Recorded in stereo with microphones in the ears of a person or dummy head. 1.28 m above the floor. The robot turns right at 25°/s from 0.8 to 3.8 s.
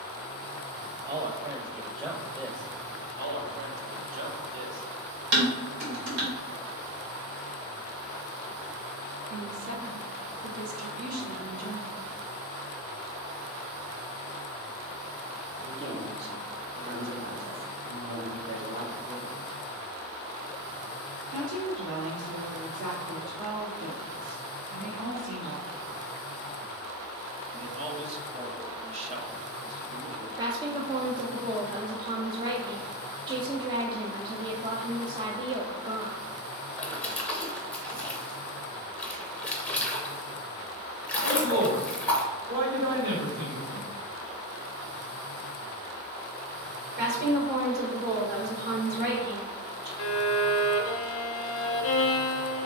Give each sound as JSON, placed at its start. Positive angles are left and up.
{"t": 1.1, "sound": "a man speaking", "azimuth_deg": -35, "distance_m": 0.6}
{"t": 3.2, "sound": "a man speaking", "side_deg": -60, "distance_m": 1.2}
{"t": 5.3, "sound": "dishes clattering", "side_deg": -75, "distance_m": 1.9}
{"t": 9.3, "sound": "a woman speaking", "side_deg": -90, "distance_m": 1.4}
{"t": 15.6, "sound": "a man speaking", "side_deg": -30, "distance_m": 1.1}
{"t": 21.3, "sound": "a woman speaking", "side_deg": -60, "distance_m": 0.9}
{"t": 27.5, "sound": "a man speaking", "side_deg": -35, "distance_m": 0.7}
{"t": 30.4, "sound": "a woman speaking", "side_deg": -25, "distance_m": 0.5}
{"t": 36.8, "sound": "a splash", "side_deg": 5, "distance_m": 0.7}
{"t": 41.2, "sound": "a man speaking", "side_deg": -65, "distance_m": 1.9}
{"t": 47.0, "sound": "a woman speaking", "side_deg": -50, "distance_m": 1.2}
{"t": 50.0, "sound": "a violin", "side_deg": 65, "distance_m": 0.6}